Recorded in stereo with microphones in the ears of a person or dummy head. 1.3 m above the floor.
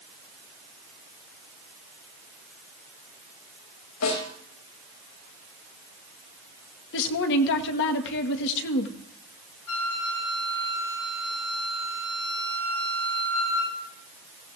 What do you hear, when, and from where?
4.0 s a snare drum: 85° left, 6 m
6.9 s a woman speaking: 65° left (ahead or behind), 2.0 m
9.7 s a flute: 75° left (ahead or behind), 9 m